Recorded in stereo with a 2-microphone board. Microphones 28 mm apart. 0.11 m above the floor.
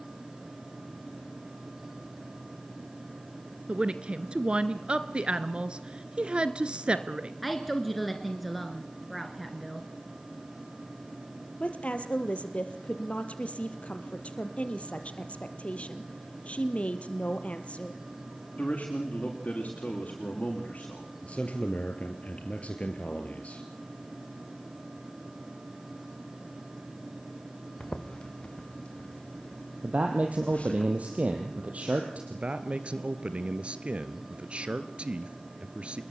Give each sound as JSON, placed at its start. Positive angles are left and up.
{"t": 3.7, "sound": "a woman speaking", "side_deg": -40, "distance_m": 1.5}
{"t": 7.4, "sound": "a woman speaking", "side_deg": 0, "distance_m": 1.9}
{"t": 11.6, "sound": "a woman speaking", "side_deg": 50, "distance_m": 3.0}
{"t": 18.6, "sound": "a man speaking", "side_deg": 60, "distance_m": 9.0}
{"t": 21.2, "sound": "a man speaking", "side_deg": 50, "distance_m": 2.0}
{"t": 27.8, "sound": "footsteps", "side_deg": 30, "distance_m": 3.0}
{"t": 29.8, "sound": "a man speaking", "side_deg": -55, "distance_m": 3.0}
{"t": 32.3, "sound": "a man speaking", "side_deg": -45, "distance_m": 1.9}